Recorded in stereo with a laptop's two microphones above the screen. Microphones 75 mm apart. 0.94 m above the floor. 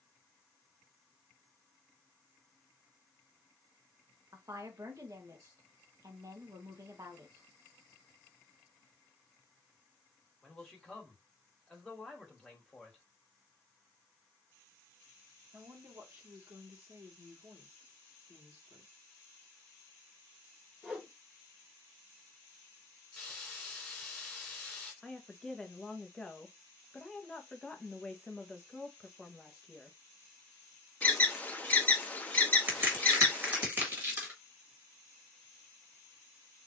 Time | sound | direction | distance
4.3 | a woman speaking | 50° right (ahead or behind) | 1.2 m
10.4 | a man speaking | 10° left (ahead or behind) | 2 m
15.5 | a woman speaking | 30° right (ahead or behind) | 1.6 m
20.8 | a whoosh | 5° right (ahead or behind) | 1.9 m
23.2 | frying | 5° left (ahead or behind) | 1.6 m
25.0 | a woman speaking | 10° left (ahead or behind) | 0.9 m
31.0 | an alarm | 25° left (ahead or behind) | 0.9 m
32.7 | a crack | 30° right (ahead or behind) | 1.4 m